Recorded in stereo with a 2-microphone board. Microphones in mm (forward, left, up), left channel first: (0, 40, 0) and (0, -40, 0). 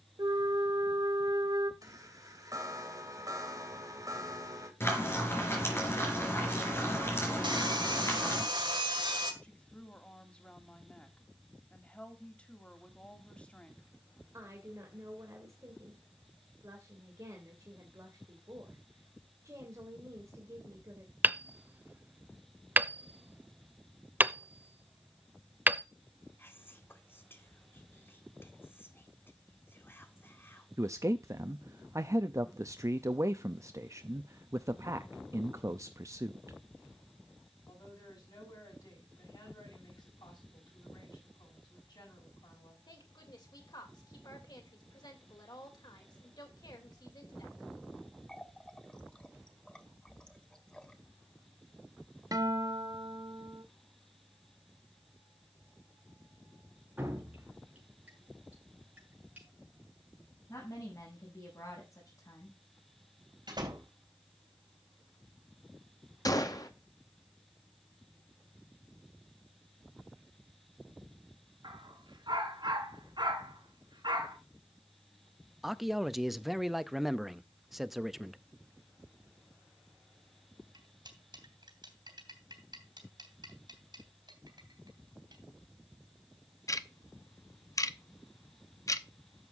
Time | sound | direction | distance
0.2 | a flute | 65° right (ahead or behind) | 0.8 m
1.8 | a chime | 50° right (ahead or behind) | 2.5 m
4.8 | frying | 35° left (ahead or behind) | 3.5 m
7.4 | sawing | 85° right | 1.9 m
9.4 | a woman speaking | 15° left (ahead or behind) | 2 m
14.3 | a woman speaking | 40° right (ahead or behind) | 2.5 m
21.2 | hammering | 25° right (ahead or behind) | 0.6 m
26.4 | whispering | 30° left (ahead or behind) | 1.9 m
30.8 | a man speaking | 45° right (ahead or behind) | 0.5 m
37.7 | a woman speaking | 65° left (ahead or behind) | 7.5 m
42.9 | a woman speaking | 65° left (ahead or behind) | 3.5 m
48.3 | a running tap | 10° left (ahead or behind) | 1.1 m
52.3 | a guitar | 50° right (ahead or behind) | 1.1 m
57.0 | dripping | 20° right (ahead or behind) | 6 m
60.5 | a woman speaking | 50° left (ahead or behind) | 5.5 m
63.5 | a door slam | 65° right (ahead or behind) | 4 m
66.2 | a gunshot | 50° left (ahead or behind) | 1.2 m
71.6 | a dog barking | 80° right | 4 m
75.6 | a man speaking | 5° right (ahead or behind) | 0.6 m
80.7 | cutlery clinking | 75° right (ahead or behind) | 3 m
86.7 | ticking | 45° left (ahead or behind) | 0.7 m